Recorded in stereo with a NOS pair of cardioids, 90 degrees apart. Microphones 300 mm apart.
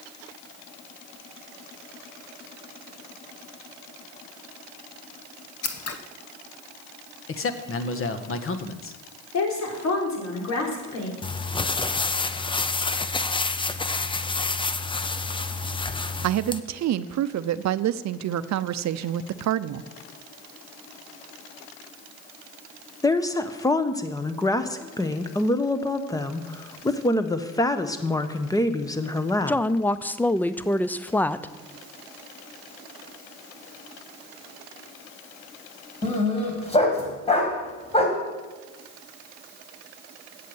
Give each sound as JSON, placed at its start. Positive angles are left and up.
{"t": 5.6, "sound": "scissors", "azimuth_deg": 50, "distance_m": 1.4}
{"t": 7.3, "sound": "a man speaking", "azimuth_deg": 45, "distance_m": 1.5}
{"t": 9.3, "sound": "a woman speaking", "azimuth_deg": 60, "distance_m": 4.5}
{"t": 11.2, "sound": "crumpling", "azimuth_deg": 15, "distance_m": 0.6}
{"t": 16.2, "sound": "a woman speaking", "azimuth_deg": -60, "distance_m": 0.6}
{"t": 23.0, "sound": "a woman speaking", "azimuth_deg": 10, "distance_m": 1.2}
{"t": 29.5, "sound": "a woman speaking", "azimuth_deg": 5, "distance_m": 0.5}
{"t": 36.0, "sound": "a dog barking", "azimuth_deg": 20, "distance_m": 3.5}